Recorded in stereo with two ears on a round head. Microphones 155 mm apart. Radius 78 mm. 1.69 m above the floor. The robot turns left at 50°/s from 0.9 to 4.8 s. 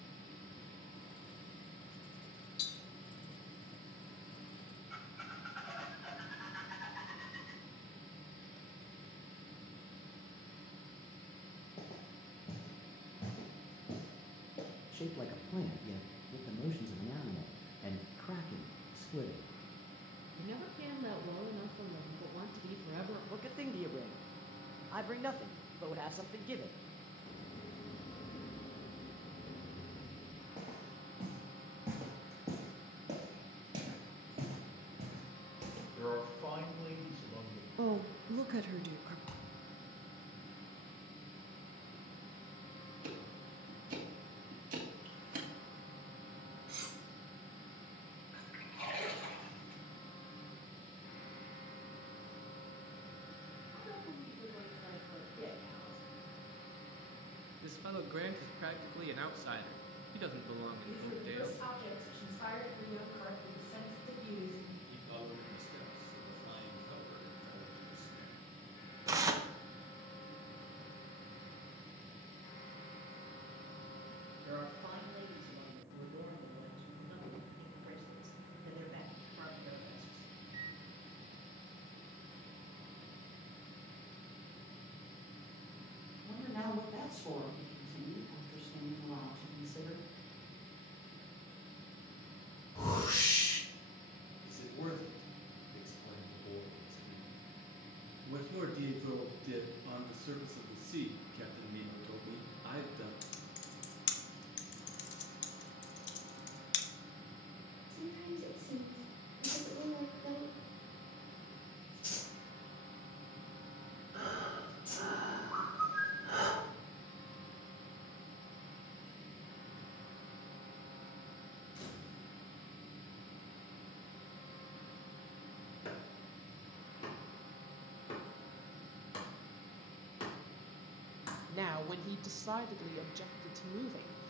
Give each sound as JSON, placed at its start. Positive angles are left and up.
{"t": 2.6, "sound": "tapping", "side_deg": 60, "distance_m": 0.9}
{"t": 4.9, "sound": "a squeak", "side_deg": 0, "distance_m": 1.1}
{"t": 11.8, "sound": "footsteps", "side_deg": 30, "distance_m": 2.0}
{"t": 14.9, "sound": "a man speaking", "side_deg": 15, "distance_m": 0.7}
{"t": 20.3, "sound": "a woman speaking", "side_deg": -50, "distance_m": 0.7}
{"t": 23.3, "sound": "a man speaking", "side_deg": -10, "distance_m": 0.5}
{"t": 27.3, "sound": "a sliding door", "side_deg": 30, "distance_m": 0.7}
{"t": 30.6, "sound": "footsteps", "side_deg": -10, "distance_m": 3.5}
{"t": 36.0, "sound": "a man speaking", "side_deg": 5, "distance_m": 3.0}
{"t": 37.8, "sound": "a woman speaking", "side_deg": -65, "distance_m": 0.5}
{"t": 39.3, "sound": "a thud", "side_deg": 10, "distance_m": 2.0}
{"t": 43.0, "sound": "ticking", "side_deg": -50, "distance_m": 1.7}
{"t": 46.7, "sound": "cutlery clinking", "side_deg": -60, "distance_m": 1.6}
{"t": 48.3, "sound": "a splash", "side_deg": 10, "distance_m": 4.5}
{"t": 53.7, "sound": "a woman speaking", "side_deg": 5, "distance_m": 1.4}
{"t": 57.6, "sound": "a man speaking", "side_deg": -75, "distance_m": 0.5}
{"t": 60.8, "sound": "a woman speaking", "side_deg": 35, "distance_m": 3.5}
{"t": 64.9, "sound": "a man speaking", "side_deg": -80, "distance_m": 1.8}
{"t": 69.1, "sound": "tearing paper", "side_deg": -20, "distance_m": 0.7}
{"t": 74.4, "sound": "a man speaking", "side_deg": -65, "distance_m": 1.6}
{"t": 80.5, "sound": "a microwave", "side_deg": -25, "distance_m": 0.6}
{"t": 86.2, "sound": "a woman speaking", "side_deg": 0, "distance_m": 2.5}
{"t": 92.8, "sound": "a whoosh", "side_deg": 20, "distance_m": 2.5}
{"t": 94.4, "sound": "a man speaking", "side_deg": 55, "distance_m": 1.8}
{"t": 98.2, "sound": "a man speaking", "side_deg": -55, "distance_m": 1.1}
{"t": 103.2, "sound": "typing on a keyboard", "side_deg": 70, "distance_m": 0.9}
{"t": 107.9, "sound": "a woman speaking", "side_deg": -35, "distance_m": 2.0}
{"t": 109.4, "sound": "crumpling", "side_deg": 10, "distance_m": 4.5}
{"t": 114.1, "sound": "breathing", "side_deg": -45, "distance_m": 2.0}
{"t": 115.5, "sound": "a bird", "side_deg": -5, "distance_m": 1.2}
{"t": 121.8, "sound": "a camera shutter", "side_deg": 25, "distance_m": 1.6}
{"t": 125.8, "sound": "chopping", "side_deg": 35, "distance_m": 3.0}
{"t": 131.5, "sound": "a woman speaking", "side_deg": -20, "distance_m": 0.5}